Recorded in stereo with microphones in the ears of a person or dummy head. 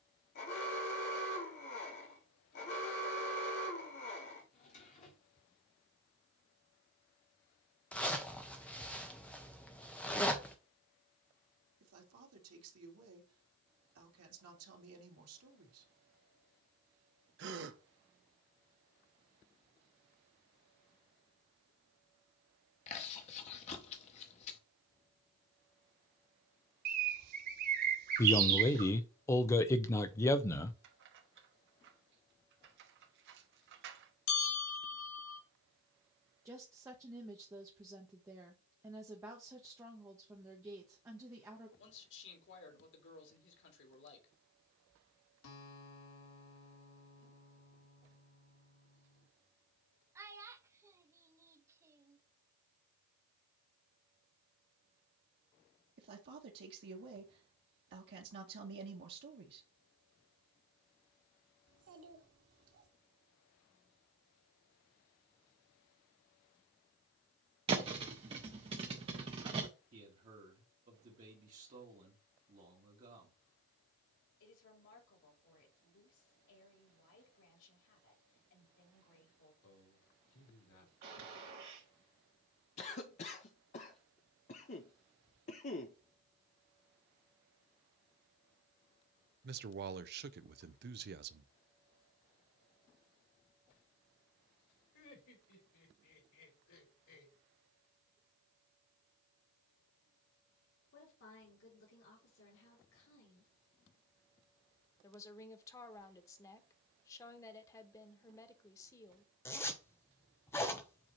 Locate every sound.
0.3 s an alarm: 60° left (ahead or behind), 2 m
4.5 s a drawer: 45° left (ahead or behind), 1.6 m
7.9 s a zipper: 10° left (ahead or behind), 0.9 m
11.8 s a man speaking: 90° right, 2 m
17.4 s a gasp: 60° right (ahead or behind), 0.9 m
22.9 s chewing: 40° left (ahead or behind), 1.0 m
26.9 s a bird: 50° right (ahead or behind), 1.1 m
28.2 s a man speaking: 20° left (ahead or behind), 0.5 m
30.8 s keys jangling: 60° right (ahead or behind), 1.1 m
34.3 s a bell: 75° left (ahead or behind), 3 m
36.5 s a woman speaking: 15° right (ahead or behind), 0.9 m
41.8 s a man speaking: 65° left (ahead or behind), 2.5 m
45.4 s a guitar: 85° left, 2.5 m
50.1 s a child speaking: 20° right (ahead or behind), 0.7 m
56.0 s a man speaking: 60° right (ahead or behind), 1.0 m
61.7 s a child speaking: 80° right, 2 m
67.7 s a thud: 20° right (ahead or behind), 0.6 m
69.9 s a man speaking: 35° right (ahead or behind), 1.6 m
74.4 s a woman speaking: 70° left (ahead or behind), 3.5 m
79.6 s a man speaking: 80° left, 3.5 m
81.0 s a gunshot: 50° right (ahead or behind), 2 m
82.8 s a cough: 40° left (ahead or behind), 0.6 m
89.4 s a man speaking: 50° right (ahead or behind), 0.5 m
94.9 s laughter: 75° left (ahead or behind), 4.5 m
100.9 s a woman speaking: 75° left (ahead or behind), 3 m
105.0 s a woman speaking: 20° left (ahead or behind), 1.0 m
109.5 s a zipper: 15° left (ahead or behind), 0.7 m